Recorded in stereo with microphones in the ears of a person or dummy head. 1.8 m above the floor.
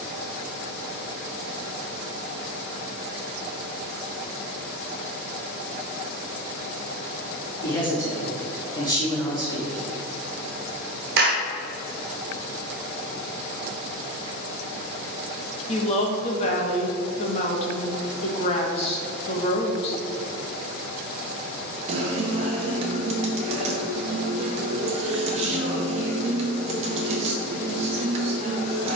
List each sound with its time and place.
7.6 s a man speaking: 25° left (ahead or behind), 2.5 m
11.2 s a clap: 55° right (ahead or behind), 0.7 m
15.7 s a woman speaking: 35° left (ahead or behind), 1.6 m
21.9 s a guitar: 40° right (ahead or behind), 1.2 m